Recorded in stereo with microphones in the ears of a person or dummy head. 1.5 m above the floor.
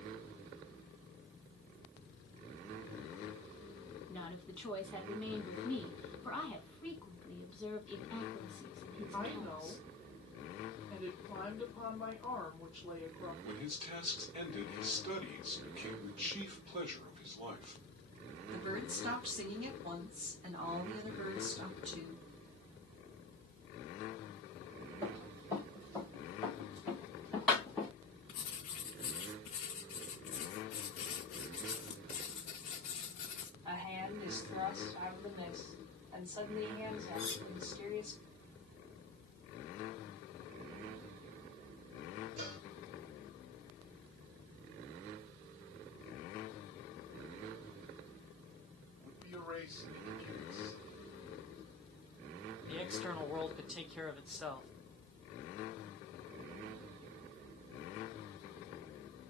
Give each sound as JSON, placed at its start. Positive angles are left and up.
{"t": 4.1, "sound": "a woman speaking", "side_deg": 10, "distance_m": 2.0}
{"t": 9.1, "sound": "a woman speaking", "side_deg": 5, "distance_m": 1.6}
{"t": 13.4, "sound": "a man speaking", "side_deg": -35, "distance_m": 1.6}
{"t": 18.5, "sound": "a woman speaking", "side_deg": -40, "distance_m": 2.0}
{"t": 25.0, "sound": "running footsteps", "side_deg": -10, "distance_m": 3.5}
{"t": 28.3, "sound": "writing", "side_deg": 50, "distance_m": 0.7}
{"t": 33.6, "sound": "a woman speaking", "side_deg": -20, "distance_m": 3.0}
{"t": 37.1, "sound": "cutlery clinking", "side_deg": -30, "distance_m": 2.0}
{"t": 42.4, "sound": "a cowbell", "side_deg": -45, "distance_m": 1.2}
{"t": 49.0, "sound": "a man speaking", "side_deg": 0, "distance_m": 2.5}
{"t": 52.7, "sound": "a man speaking", "side_deg": 0, "distance_m": 0.9}